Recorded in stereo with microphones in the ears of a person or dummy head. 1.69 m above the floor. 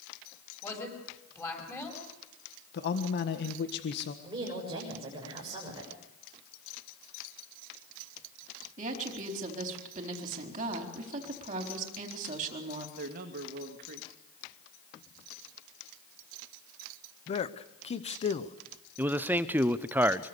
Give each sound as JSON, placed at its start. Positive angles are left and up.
{"t": 0.6, "sound": "a man speaking", "side_deg": 15, "distance_m": 7.5}
{"t": 2.7, "sound": "a man speaking", "side_deg": 60, "distance_m": 1.5}
{"t": 4.2, "sound": "a woman speaking", "side_deg": -30, "distance_m": 6.5}
{"t": 8.8, "sound": "a woman speaking", "side_deg": -40, "distance_m": 4.0}
{"t": 13.0, "sound": "a man speaking", "side_deg": -55, "distance_m": 2.0}
{"t": 17.3, "sound": "a man speaking", "side_deg": 30, "distance_m": 1.0}
{"t": 19.0, "sound": "a man speaking", "side_deg": -10, "distance_m": 0.5}